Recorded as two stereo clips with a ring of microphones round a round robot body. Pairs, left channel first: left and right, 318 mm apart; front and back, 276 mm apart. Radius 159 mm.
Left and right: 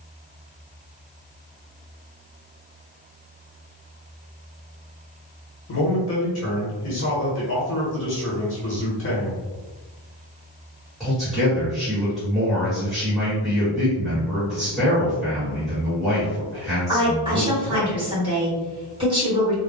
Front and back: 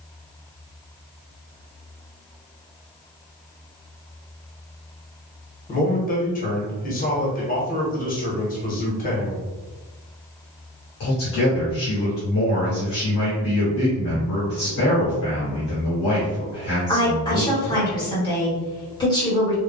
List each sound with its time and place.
5.7 s a man speaking: 50° left, 1.1 m
11.0 s a man speaking: straight ahead, 1.4 m
16.9 s a woman speaking: 45° right, 1.3 m